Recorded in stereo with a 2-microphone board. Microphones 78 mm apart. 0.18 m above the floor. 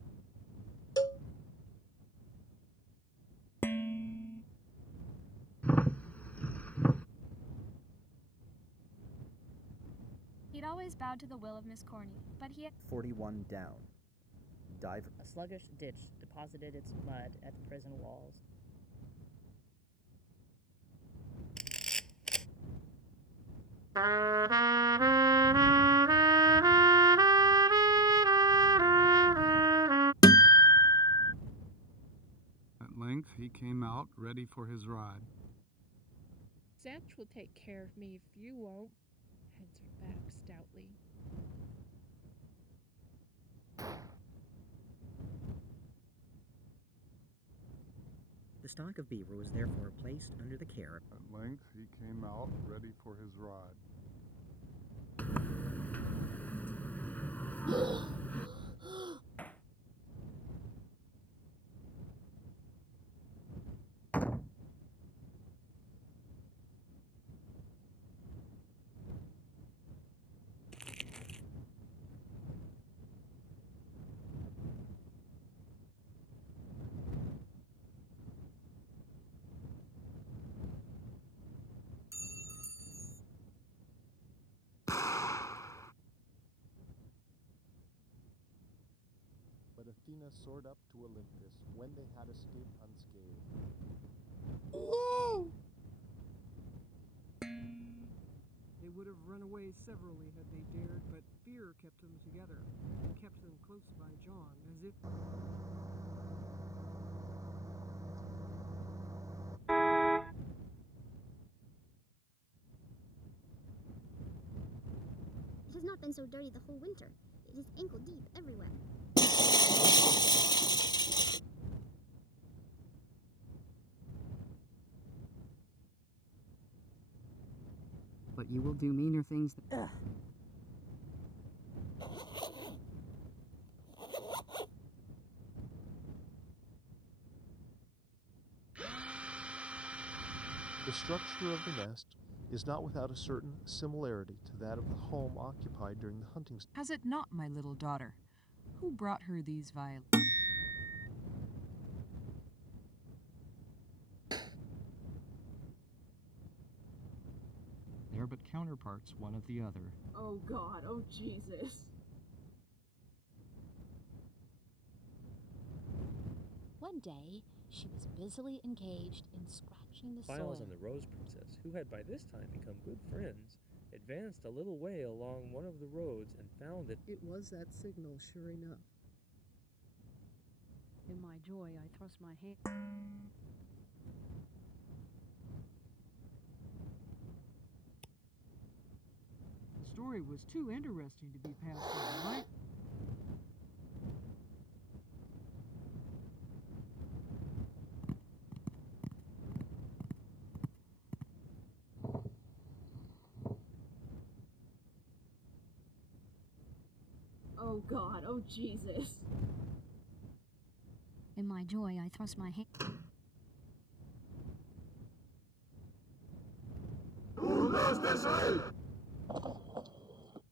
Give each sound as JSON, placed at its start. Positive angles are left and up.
{"t": 1.0, "sound": "a cowbell", "side_deg": 55}
{"t": 3.6, "sound": "dishes clattering", "side_deg": 30}
{"t": 5.6, "sound": "a crack", "side_deg": 20}
{"t": 10.5, "sound": "a woman speaking", "side_deg": -5}
{"t": 12.8, "sound": "a man speaking", "side_deg": -35}
{"t": 15.2, "sound": "a man speaking", "side_deg": -35}
{"t": 21.6, "sound": "a camera shutter", "side_deg": 10}
{"t": 23.9, "sound": "a trumpet", "side_deg": -55}
{"t": 30.2, "sound": "a guitar", "side_deg": 60}
{"t": 32.8, "sound": "a man speaking", "side_deg": -20}
{"t": 36.8, "sound": "a woman speaking", "side_deg": -5}
{"t": 43.8, "sound": "a gunshot", "side_deg": -45}
{"t": 48.6, "sound": "a man speaking", "side_deg": -25}
{"t": 51.1, "sound": "a man speaking", "side_deg": -45}
{"t": 55.2, "sound": "a sliding door", "side_deg": 20}
{"t": 57.7, "sound": "breathing", "side_deg": -80}
{"t": 59.4, "sound": "hammering", "side_deg": 20}
{"t": 64.1, "sound": "a door slam", "side_deg": 20}
{"t": 70.7, "sound": "crumpling", "side_deg": 5}
{"t": 82.1, "sound": "a clink", "side_deg": -40}
{"t": 84.9, "sound": "an explosion", "side_deg": 45}
{"t": 89.8, "sound": "a man speaking", "side_deg": -65}
{"t": 94.7, "sound": "a bird", "side_deg": 15}
{"t": 97.4, "sound": "dishes clattering", "side_deg": -5}
{"t": 98.8, "sound": "a woman speaking", "side_deg": -30}
{"t": 105.0, "sound": "a microwave", "side_deg": -45}
{"t": 109.7, "sound": "a car horn", "side_deg": 0}
{"t": 115.7, "sound": "a woman speaking", "side_deg": 55}
{"t": 119.2, "sound": "breaking glass", "side_deg": 65}
{"t": 128.4, "sound": "a man speaking", "side_deg": 40}
{"t": 129.7, "sound": "a gasp", "side_deg": 55}
{"t": 132.0, "sound": "a zipper", "side_deg": 65}
{"t": 138.8, "sound": "a drill", "side_deg": -15}
{"t": 140.9, "sound": "a man speaking", "side_deg": -5}
{"t": 146.8, "sound": "a woman speaking", "side_deg": 0}
{"t": 150.1, "sound": "a guitar", "side_deg": -35}
{"t": 154.3, "sound": "a clap", "side_deg": -65}
{"t": 158.1, "sound": "a man speaking", "side_deg": -10}
{"t": 160.1, "sound": "a woman speaking", "side_deg": -60}
{"t": 166.8, "sound": "a woman speaking", "side_deg": -5}
{"t": 170.3, "sound": "a man speaking", "side_deg": 5}
{"t": 177.1, "sound": "a woman speaking", "side_deg": 45}
{"t": 181.1, "sound": "a woman speaking", "side_deg": -5}
{"t": 182.7, "sound": "dishes clattering", "side_deg": 35}
{"t": 188.0, "sound": "a camera shutter", "side_deg": 15}
{"t": 189.8, "sound": "a woman speaking", "side_deg": 15}
{"t": 191.4, "sound": "a hiss", "side_deg": -60}
{"t": 198.0, "sound": "tapping", "side_deg": 20}
{"t": 202.0, "sound": "a crack", "side_deg": 45}
{"t": 207.6, "sound": "a woman speaking", "side_deg": -85}
{"t": 211.4, "sound": "a woman speaking", "side_deg": 0}
{"t": 212.7, "sound": "a microwave", "side_deg": -40}
{"t": 217.4, "sound": "a shout", "side_deg": 45}
{"t": 219.3, "sound": "a splash", "side_deg": -65}